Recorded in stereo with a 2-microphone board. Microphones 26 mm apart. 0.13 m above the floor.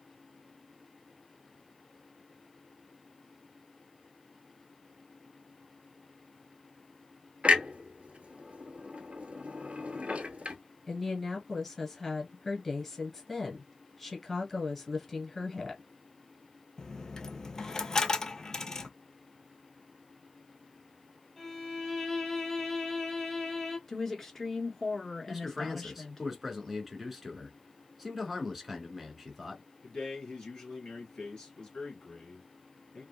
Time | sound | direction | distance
7.4 | a clunk | 60° right (ahead or behind) | 0.7 m
10.9 | a woman speaking | 5° left (ahead or behind) | 1.5 m
16.8 | a dropped coin | 30° left (ahead or behind) | 0.5 m
21.4 | a violin | 10° left (ahead or behind) | 1.1 m
23.9 | a woman speaking | 20° left (ahead or behind) | 1.4 m
25.3 | a man speaking | 5° right (ahead or behind) | 1.3 m
29.8 | a man speaking | 40° left (ahead or behind) | 2.5 m